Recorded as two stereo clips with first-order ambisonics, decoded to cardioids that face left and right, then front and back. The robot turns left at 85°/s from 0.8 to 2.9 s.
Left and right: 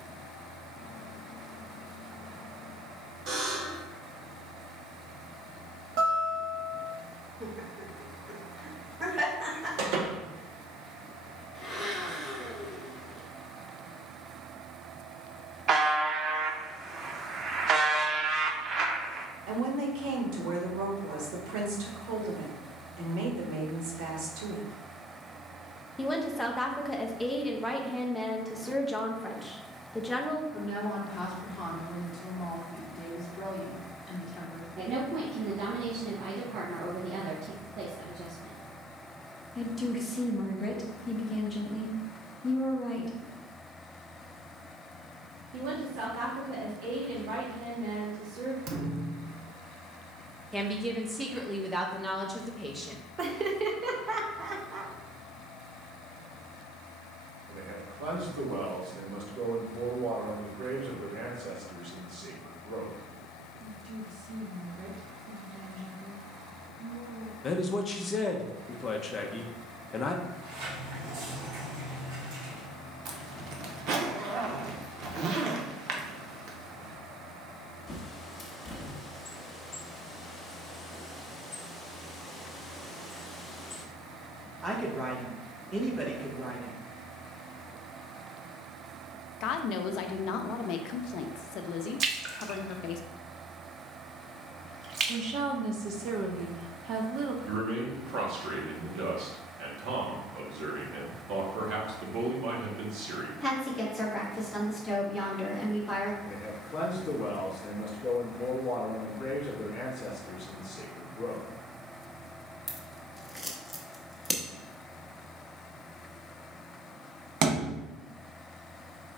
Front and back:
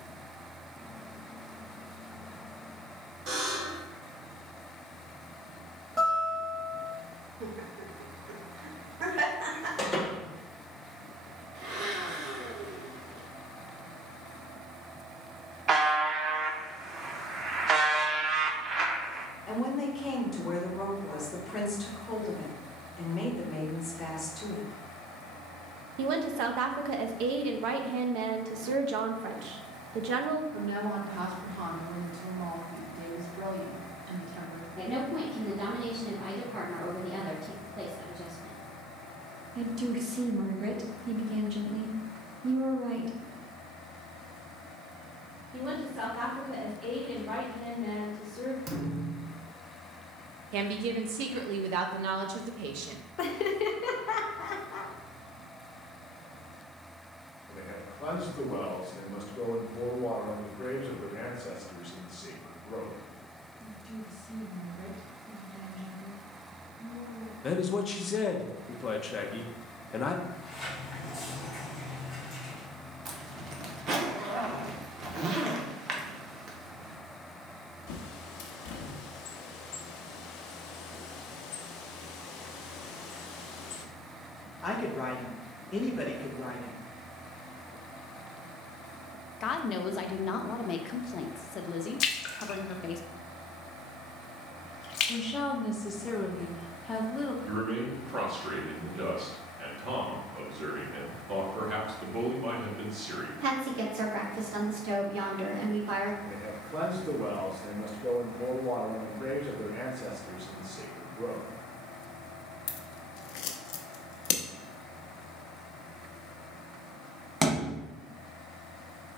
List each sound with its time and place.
3.3 s a buzzer: 135° right, 1.5 m
6.0 s a guitar: 110° right, 1.1 m
7.4 s laughter: 160° right, 1.5 m
9.8 s a door slam: 95° right, 1.4 m
11.6 s a blender: 170° left, 1.5 m
15.7 s a buzzer: 135° right, 0.5 m
19.5 s a woman speaking: 75° right, 1.4 m
26.0 s a woman speaking: 175° left, 0.6 m
30.5 s a woman speaking: 165° left, 1.8 m
34.8 s a woman speaking: 115° right, 0.9 m
39.5 s a woman speaking: 175° left, 0.8 m
45.5 s a woman speaking: 100° right, 1.5 m
48.7 s a thud: 125° right, 0.7 m
50.5 s a woman speaking: 175° right, 0.6 m
53.2 s laughter: 35° right, 0.9 m
57.5 s a man speaking: 70° right, 1.5 m
63.6 s a woman speaking: 125° right, 1.5 m
67.4 s a man speaking: 50° left, 0.5 m
70.2 s a sliding door: 95° right, 1.8 m
73.0 s a zipper: 130° right, 0.7 m
77.9 s a bird: 20° left, 0.6 m
84.6 s a man speaking: 80° right, 0.8 m
89.4 s a woman speaking: 55° left, 0.5 m
92.0 s a splash: 35° right, 0.5 m
95.1 s a woman speaking: 70° right, 0.8 m
97.5 s a man speaking: 125° right, 1.4 m
103.4 s a woman speaking: straight behind, 1.2 m
106.2 s a man speaking: 130° left, 1.6 m
112.7 s scissors: straight ahead, 0.6 m
117.4 s a thud: 100° right, 1.1 m